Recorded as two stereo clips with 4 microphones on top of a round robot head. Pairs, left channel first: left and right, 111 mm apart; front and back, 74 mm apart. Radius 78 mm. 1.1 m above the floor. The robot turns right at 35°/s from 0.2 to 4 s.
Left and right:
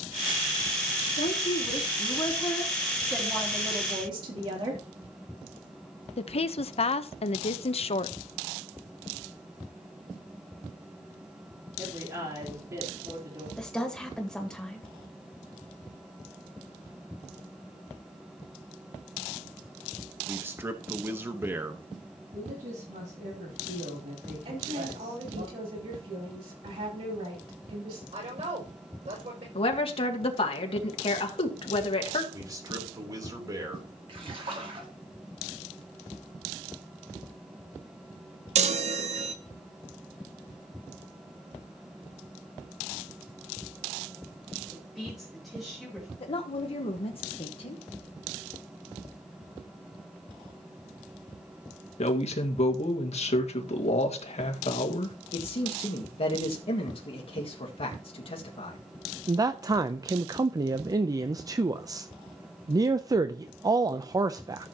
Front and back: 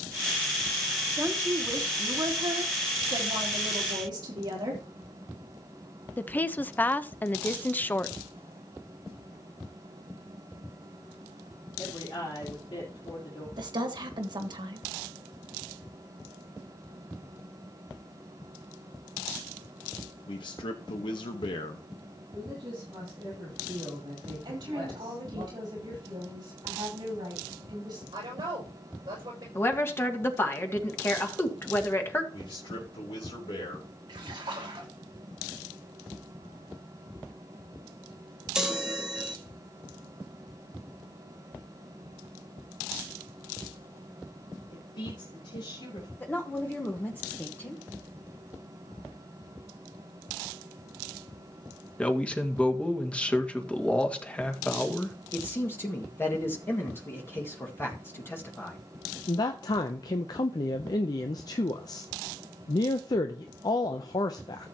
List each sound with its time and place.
1.2 s a woman speaking: 120° left, 3 m; by 4.8 s 140° right, 3 m
6.2 s a woman speaking: 65° left, 0.9 m
11.8 s a man speaking: 25° right, 4 m
13.6 s a woman speaking: 175° left, 1.8 m
20.3 s a man speaking: 20° right, 1.1 m
22.3 s a man speaking: 110° right, 9 m
24.4 s a woman speaking: 130° right, 7.5 m
28.1 s a woman speaking: 130° right, 6.5 m
29.6 s a woman speaking: 60° left, 2.5 m
32.3 s a man speaking: 35° right, 3.5 m
34.1 s a splash: 140° right, 1.9 m
38.5 s a chime: 100° right, 0.8 m
44.7 s a woman speaking: straight ahead, 4 m
46.2 s a woman speaking: 65° left, 1.3 m
52.0 s a man speaking: 75° left, 1.8 m
55.3 s a man speaking: 60° left, 1.9 m
59.3 s a man speaking: 35° right, 0.6 m